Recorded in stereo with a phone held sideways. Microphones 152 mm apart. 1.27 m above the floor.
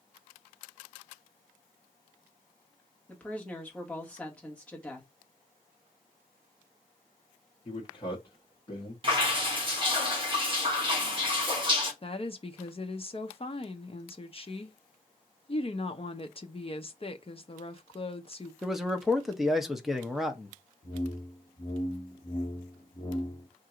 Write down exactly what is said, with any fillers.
The prisoners were both sentenced to death. He would cut, Ben. That is because it is so fine, answered she. You do not want it to be as thick as the rough clothes you... There was a report that the ice was getting rotten.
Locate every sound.
3.1 s a woman speaking: 10° left (ahead or behind), 1.6 m
7.7 s a man speaking: 30° left (ahead or behind), 1.4 m
9.0 s dripping: 35° right (ahead or behind), 1.5 m
12.0 s a woman speaking: 40° left (ahead or behind), 0.8 m
18.6 s a man speaking: centre (ahead or behind), 0.8 m
20.8 s a whoosh: 35° left (ahead or behind), 1.0 m